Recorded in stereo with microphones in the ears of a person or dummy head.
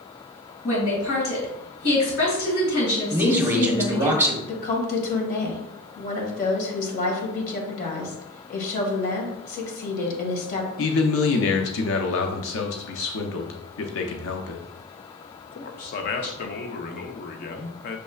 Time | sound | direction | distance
0.6 | a woman speaking | 75° left (ahead or behind) | 2 m
3.1 | a man speaking | 15° right (ahead or behind) | 1.1 m
4.5 | a woman speaking | 45° left (ahead or behind) | 1.7 m
10.8 | a man speaking | 65° left (ahead or behind) | 0.6 m
15.5 | a man speaking | 40° left (ahead or behind) | 0.5 m